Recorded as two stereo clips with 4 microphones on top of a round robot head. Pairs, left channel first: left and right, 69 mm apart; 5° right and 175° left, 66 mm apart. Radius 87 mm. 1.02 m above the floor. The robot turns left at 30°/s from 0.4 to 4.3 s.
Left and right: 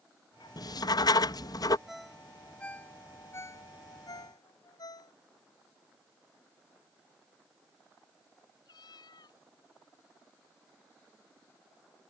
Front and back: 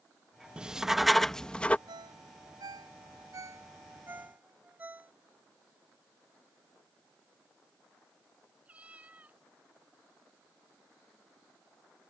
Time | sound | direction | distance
0.6 | writing | 100° left | ?
1.9 | a ringtone | 175° right | ?
8.7 | a cat meowing | 105° left | ?